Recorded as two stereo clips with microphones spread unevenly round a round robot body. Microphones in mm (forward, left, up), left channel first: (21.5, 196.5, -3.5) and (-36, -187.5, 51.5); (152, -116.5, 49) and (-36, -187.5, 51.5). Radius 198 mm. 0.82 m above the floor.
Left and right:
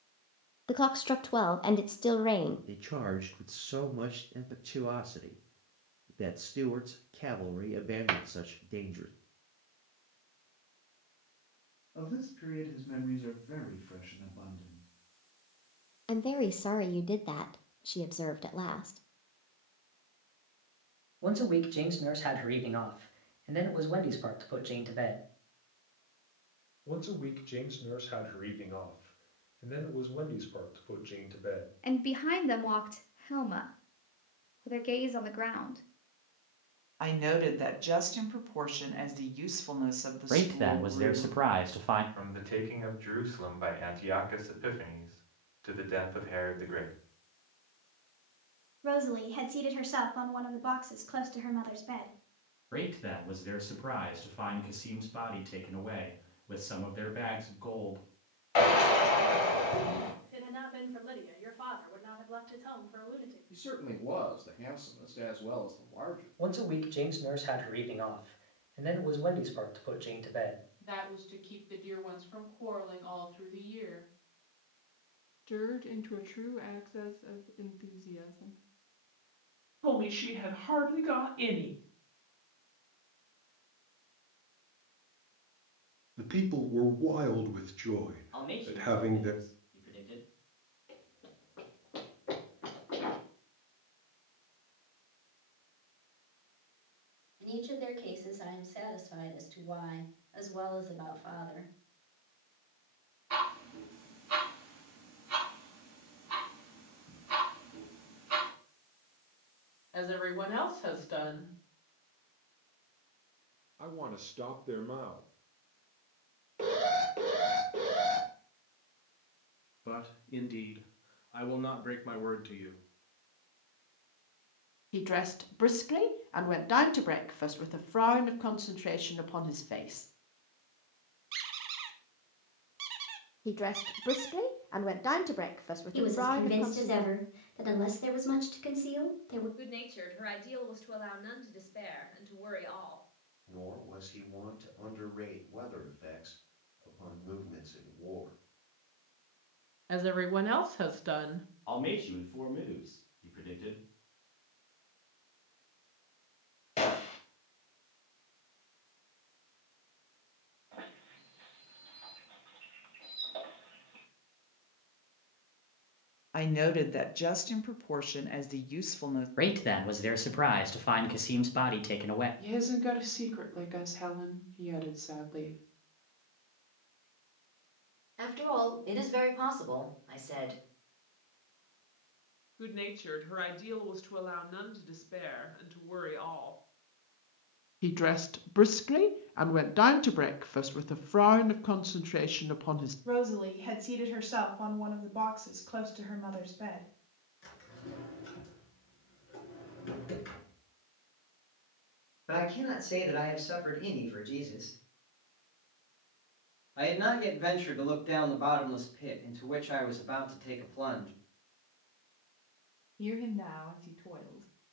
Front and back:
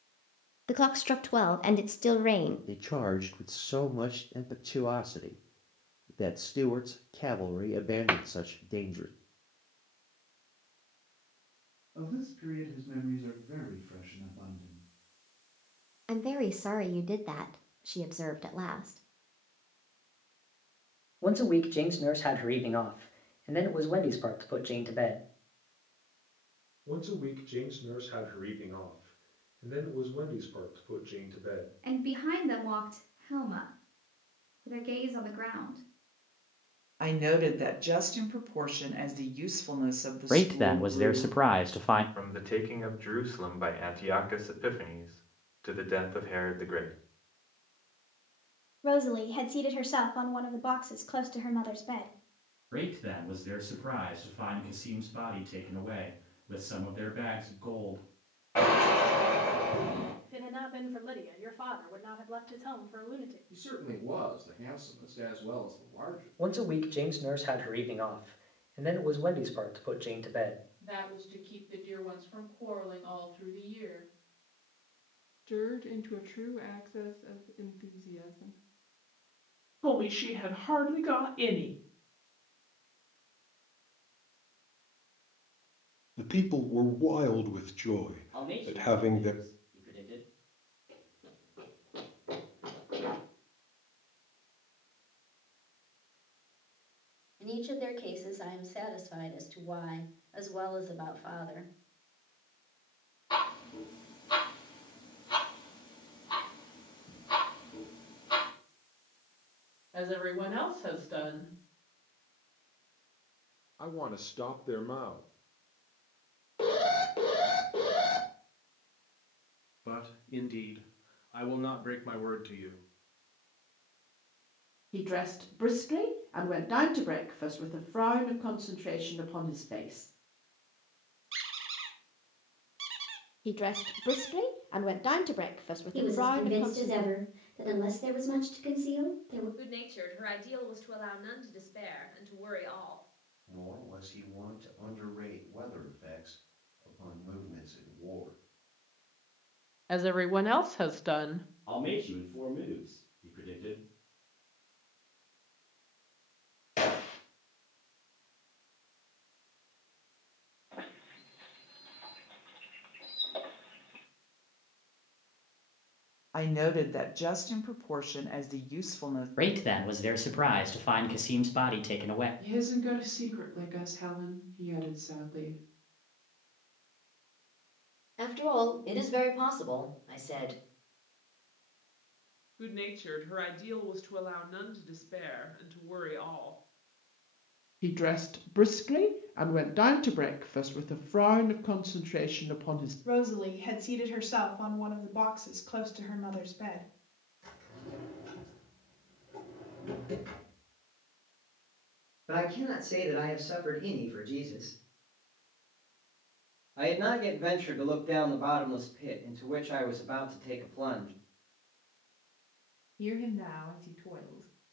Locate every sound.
0.7 s a woman speaking: 20° left, 0.6 m
2.7 s a man speaking: 45° right, 0.6 m
8.1 s a cupboard door: 75° right, 0.9 m
11.9 s a man speaking: 140° left, 1.9 m
16.1 s a woman speaking: 120° left, 0.5 m
21.2 s a man speaking: 60° right, 1.9 m
26.9 s a man speaking: 150° left, 2.5 m
31.8 s a woman speaking: 150° left, 0.9 m
37.0 s a woman speaking: 125° right, 1.6 m
40.3 s a man speaking: 65° right, 0.7 m
42.1 s a man speaking: 60° right, 3.5 m
48.8 s a woman speaking: 45° right, 1.9 m
52.7 s a man speaking: 165° left, 4.5 m
58.5 s a drill: 105° left, 3 m
60.2 s a woman speaking: 80° right, 3 m
63.5 s a man speaking: 145° left, 1.5 m
66.4 s a man speaking: 75° right, 3.5 m
70.8 s a woman speaking: 125° left, 6 m
75.5 s a woman speaking: 35° left, 0.8 m
79.8 s a woman speaking: 70° right, 2.5 m
86.2 s a man speaking: 35° right, 1.5 m
88.3 s a man speaking: 140° left, 6 m
90.9 s running footsteps: 140° left, 5 m; by 93.2 s 145° left, 6 m
97.4 s a woman speaking: 65° right, 4 m
103.3 s ticking: 45° right, 2 m
109.9 s a woman speaking: 115° left, 3.5 m
113.8 s a man speaking: 30° right, 0.9 m
116.6 s an alarm: 25° right, 1.9 m
119.8 s a man speaking: 30° left, 1.2 m
124.9 s a woman speaking: 110° left, 1.1 m
131.3 s a squeak: 140° right, 0.9 m
133.4 s a woman speaking: 25° left, 0.8 m
135.9 s a woman speaking: 130° left, 2.5 m
139.6 s a woman speaking: 25° left, 1.9 m
143.5 s a man speaking: 120° left, 4.5 m
149.9 s a woman speaking: 70° right, 0.8 m
151.7 s a man speaking: 100° left, 3 m
156.8 s a gunshot: 5° left, 0.7 m
160.7 s a squeak: 75° right, 3 m
166.3 s a woman speaking: 75° left, 0.7 m
169.4 s a man speaking: 40° left, 1.1 m
172.4 s a woman speaking: 170° left, 2.5 m
178.2 s a woman speaking: 30° right, 3.5 m
182.6 s a woman speaking: 35° left, 1.1 m
187.8 s a woman speaking: 50° left, 0.6 m
193.1 s a woman speaking: 20° right, 3.5 m
197.4 s a drawer: 145° left, 3.5 m
202.3 s a man speaking: 135° left, 4 m
206.8 s a man speaking: 140° left, 4.5 m
213.0 s a woman speaking: 10° left, 1.4 m